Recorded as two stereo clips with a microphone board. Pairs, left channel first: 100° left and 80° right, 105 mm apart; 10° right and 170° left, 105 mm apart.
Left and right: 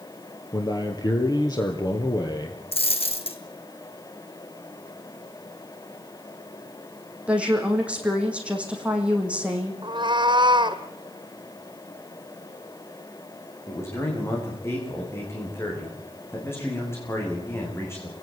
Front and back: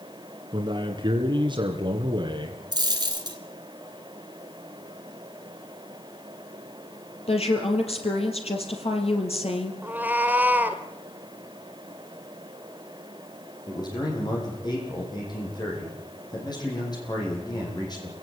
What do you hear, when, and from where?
0.5 s a man speaking: 140° left, 2 m
2.7 s a dropped coin: 120° left, 2.5 m
7.3 s a woman speaking: straight ahead, 4.5 m
9.8 s a cat meowing: 115° right, 1.7 m
13.7 s a man speaking: 35° left, 9 m